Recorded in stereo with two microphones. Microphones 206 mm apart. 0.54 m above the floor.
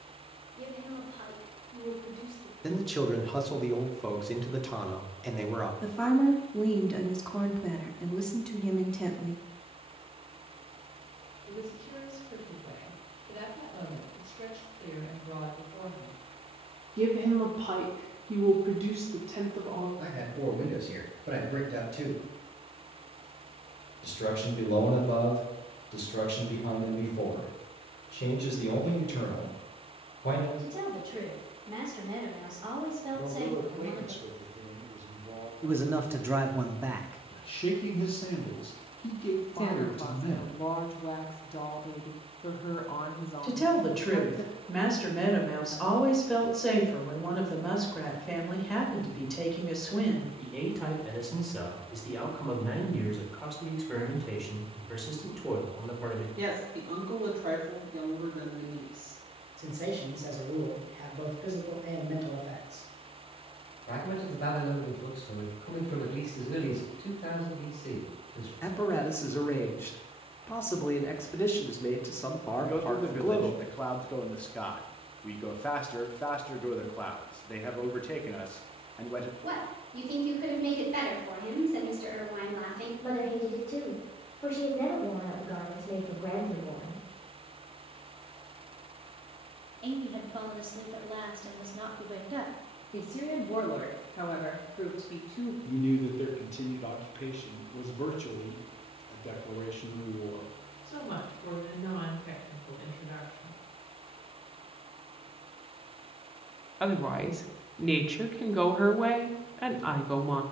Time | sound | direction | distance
0.6 | a woman speaking | 40° right (ahead or behind) | 1.5 m
2.6 | a man speaking | centre (ahead or behind) | 0.8 m
5.8 | a woman speaking | 5° left (ahead or behind) | 0.8 m
11.5 | a woman speaking | 40° right (ahead or behind) | 2.5 m
17.0 | a woman speaking | 30° right (ahead or behind) | 0.9 m
20.0 | a man speaking | 50° right (ahead or behind) | 1.9 m
24.0 | a man speaking | 55° left (ahead or behind) | 2.0 m
30.6 | a woman speaking | 20° right (ahead or behind) | 3 m
33.1 | a man speaking | 35° right (ahead or behind) | 1.1 m
35.6 | a man speaking | 10° right (ahead or behind) | 0.7 m
37.3 | a man speaking | 25° left (ahead or behind) | 0.8 m
39.5 | a woman speaking | 25° left (ahead or behind) | 0.7 m
43.4 | a woman speaking | centre (ahead or behind) | 2.0 m
50.4 | a man speaking | centre (ahead or behind) | 1.9 m
56.4 | a woman speaking | 45° right (ahead or behind) | 1.5 m
59.6 | a man speaking | 55° right (ahead or behind) | 1.5 m
63.9 | a man speaking | 50° left (ahead or behind) | 3 m
68.6 | a man speaking | 10° left (ahead or behind) | 0.9 m
72.6 | a man speaking | 5° left (ahead or behind) | 0.8 m
79.4 | a woman speaking | 45° right (ahead or behind) | 2.5 m
83.0 | a woman speaking | 15° left (ahead or behind) | 1.5 m
89.8 | a woman speaking | 25° right (ahead or behind) | 1.1 m
92.9 | a woman speaking | 35° left (ahead or behind) | 0.9 m
95.7 | a man speaking | 35° left (ahead or behind) | 1.2 m
100.8 | a woman speaking | 50° left (ahead or behind) | 2 m
106.8 | a woman speaking | centre (ahead or behind) | 0.7 m